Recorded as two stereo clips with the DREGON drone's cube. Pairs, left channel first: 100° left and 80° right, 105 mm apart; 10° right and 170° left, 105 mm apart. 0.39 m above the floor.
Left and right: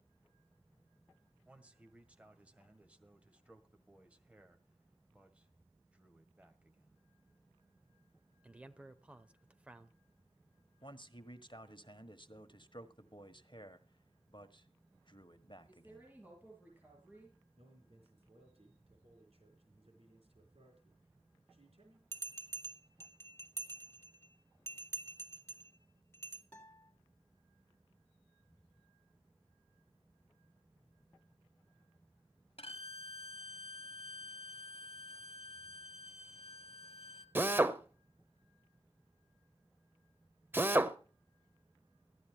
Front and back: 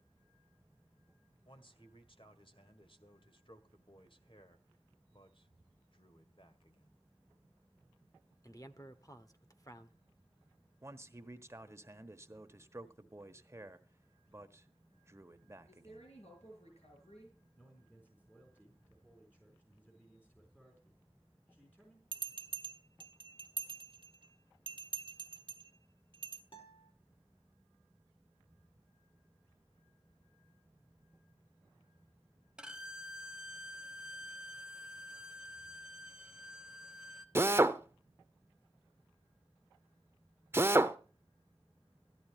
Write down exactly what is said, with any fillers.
Once he reached out his hand as though to stroke the boy's hair, but drew it back again. And the Emperor paused with a frown. Once he reached out his hand as though to stroke the boy's hair, but drew it back Is again. Is there any hope of recovery? Knowing Vincent's loyalty to Holy Church and his obedience to authority, she determined...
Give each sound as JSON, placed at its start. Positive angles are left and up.
{"t": 1.4, "sound": "a man speaking", "azimuth_deg": -5, "distance_m": 1.9}
{"t": 8.4, "sound": "a man speaking", "azimuth_deg": -10, "distance_m": 1.1}
{"t": 10.8, "sound": "a man speaking", "azimuth_deg": 115, "distance_m": 1.2}
{"t": 15.7, "sound": "a woman speaking", "azimuth_deg": -5, "distance_m": 6.0}
{"t": 17.6, "sound": "a man speaking", "azimuth_deg": -85, "distance_m": 4.5}
{"t": 22.1, "sound": "a bell", "azimuth_deg": 160, "distance_m": 1.7}
{"t": 26.5, "sound": "a guitar", "azimuth_deg": 25, "distance_m": 3.5}
{"t": 32.6, "sound": "a violin", "azimuth_deg": 90, "distance_m": 1.1}
{"t": 37.4, "sound": "a drill", "azimuth_deg": -135, "distance_m": 0.9}